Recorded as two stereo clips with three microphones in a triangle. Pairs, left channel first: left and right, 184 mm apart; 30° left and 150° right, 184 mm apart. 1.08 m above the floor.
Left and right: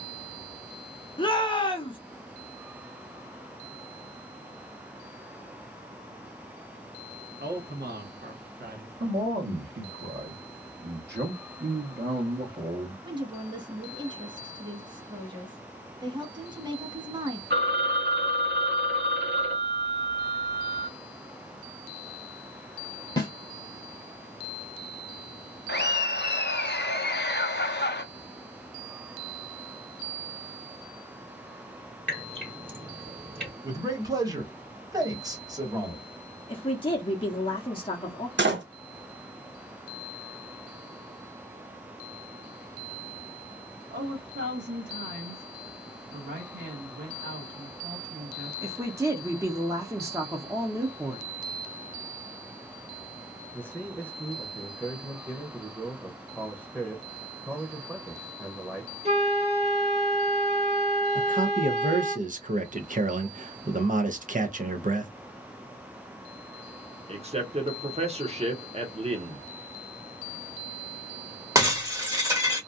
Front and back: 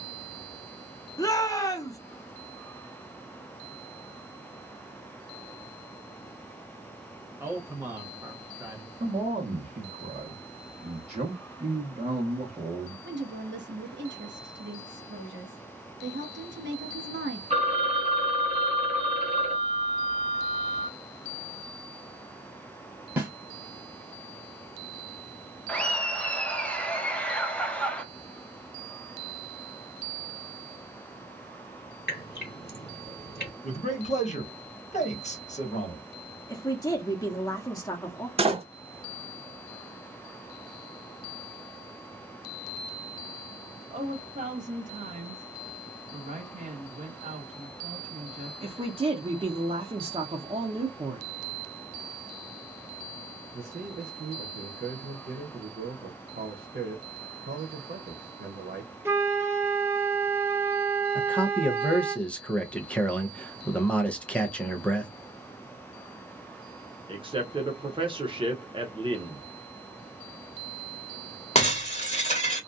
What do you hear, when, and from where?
1.2 s a shout: 75° left, 0.7 m
7.4 s a man speaking: 75° right, 0.9 m
9.0 s a man speaking: 100° right, 1.0 m
13.1 s a woman speaking: 155° right, 1.1 m
17.5 s a phone ringing: 100° right, 1.4 m
23.2 s a snare drum: 140° left, 1.0 m
25.7 s laughter: 110° left, 0.6 m
32.1 s dripping: 5° left, 1.4 m
33.6 s a man speaking: 25° right, 1.2 m
36.5 s a woman speaking: 75° left, 0.7 m
38.4 s a door slam: 90° right, 0.6 m
43.9 s a woman speaking: 105° right, 1.5 m
48.6 s a woman speaking: 150° right, 0.7 m
53.5 s a man speaking: 170° right, 0.7 m
59.0 s a flute: 80° right, 0.8 m
61.1 s a man speaking: 55° right, 0.6 m
67.1 s a man speaking: 110° right, 0.9 m
71.5 s breaking glass: 20° right, 1.3 m